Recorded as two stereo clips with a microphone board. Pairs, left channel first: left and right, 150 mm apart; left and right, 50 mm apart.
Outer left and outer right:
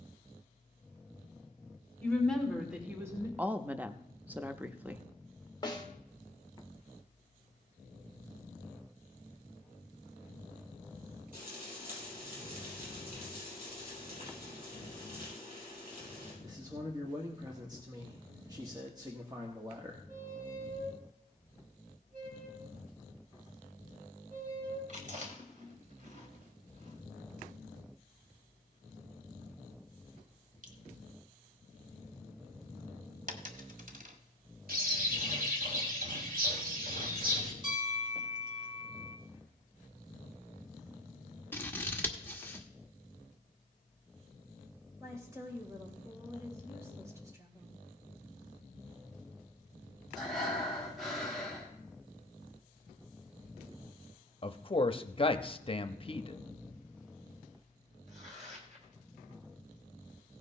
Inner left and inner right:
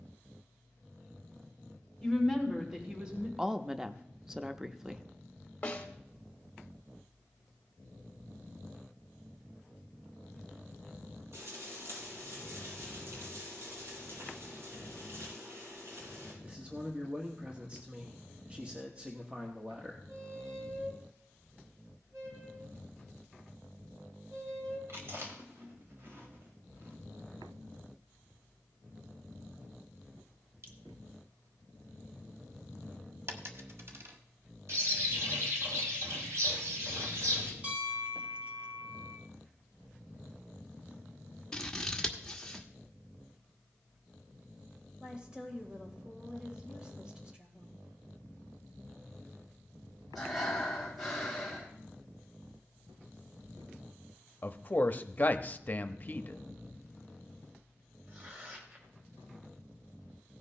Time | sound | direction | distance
2.0 | a woman speaking | 10° left (ahead or behind) | 2.5 m
3.4 | a woman speaking | 10° right (ahead or behind) | 0.7 m
5.6 | a snare drum | 30° left (ahead or behind) | 1.7 m
11.3 | frying | 75° right (ahead or behind) | 6 m
16.4 | a man speaking | 25° right (ahead or behind) | 1.0 m
20.1 | a squeak | 75° right (ahead or behind) | 4.5 m
24.9 | chewing | 55° right (ahead or behind) | 2 m
30.6 | dripping | 60° right (ahead or behind) | 1.3 m
33.3 | a dropped coin | 60° right (ahead or behind) | 1.2 m
34.7 | a bird | 75° right (ahead or behind) | 2.5 m
37.6 | a bell | 30° right (ahead or behind) | 2.5 m
41.5 | scissors | 15° left (ahead or behind) | 1.2 m
45.0 | a woman speaking | 20° right (ahead or behind) | 3 m
50.1 | breathing | centre (ahead or behind) | 3.5 m
54.4 | a man speaking | 35° left (ahead or behind) | 0.7 m
58.1 | tearing paper | 50° right (ahead or behind) | 3 m